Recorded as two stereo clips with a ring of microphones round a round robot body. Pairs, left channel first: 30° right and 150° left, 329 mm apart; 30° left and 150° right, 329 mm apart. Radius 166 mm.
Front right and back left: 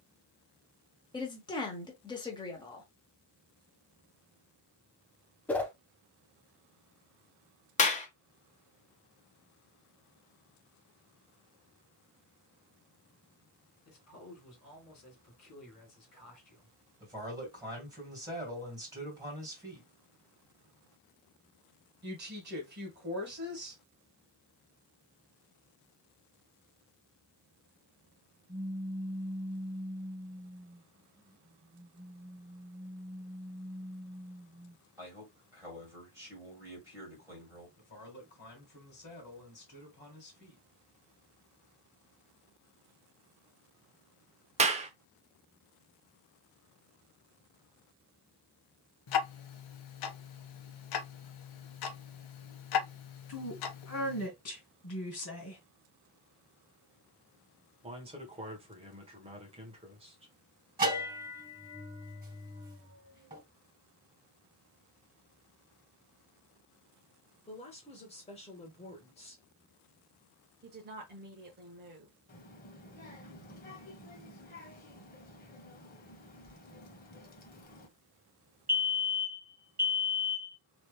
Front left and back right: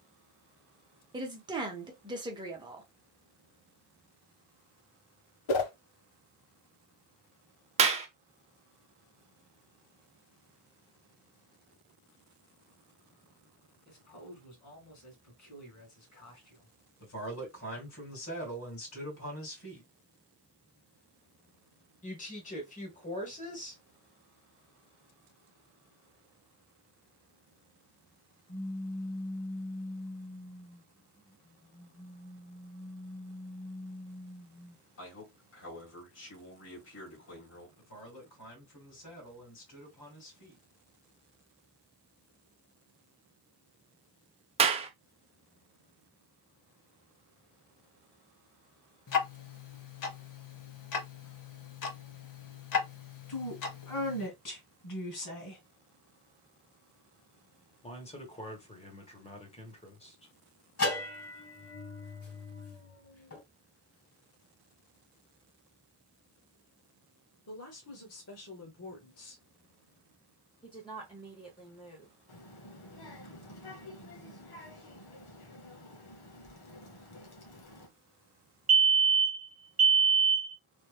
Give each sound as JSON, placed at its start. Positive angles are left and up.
{"t": 1.1, "sound": "a woman speaking", "azimuth_deg": -90, "distance_m": 1.0}
{"t": 5.5, "sound": "a whoosh", "azimuth_deg": 55, "distance_m": 0.6}
{"t": 7.8, "sound": "a clap", "azimuth_deg": -90, "distance_m": 0.9}
{"t": 13.8, "sound": "a man speaking", "azimuth_deg": 5, "distance_m": 2.5}
{"t": 17.0, "sound": "a man speaking", "azimuth_deg": 70, "distance_m": 2.5}
{"t": 22.0, "sound": "a woman speaking", "azimuth_deg": 95, "distance_m": 1.8}
{"t": 28.5, "sound": "a pop", "azimuth_deg": 75, "distance_m": 2.5}
{"t": 35.0, "sound": "a man speaking", "azimuth_deg": 70, "distance_m": 2.5}
{"t": 37.8, "sound": "a man speaking", "azimuth_deg": 25, "distance_m": 2.5}
{"t": 44.6, "sound": "a clap", "azimuth_deg": 175, "distance_m": 0.6}
{"t": 49.1, "sound": "ticking", "azimuth_deg": -10, "distance_m": 0.8}
{"t": 53.3, "sound": "a woman speaking", "azimuth_deg": 15, "distance_m": 2.5}
{"t": 57.8, "sound": "a man speaking", "azimuth_deg": 90, "distance_m": 1.2}
{"t": 60.8, "sound": "a bell", "azimuth_deg": 75, "distance_m": 2.5}
{"t": 67.5, "sound": "a woman speaking", "azimuth_deg": 35, "distance_m": 1.1}
{"t": 70.6, "sound": "a woman speaking", "azimuth_deg": 100, "distance_m": 1.2}
{"t": 72.3, "sound": "a child speaking", "azimuth_deg": 30, "distance_m": 1.4}
{"t": 78.7, "sound": "a fire alarm", "azimuth_deg": 170, "distance_m": 2.0}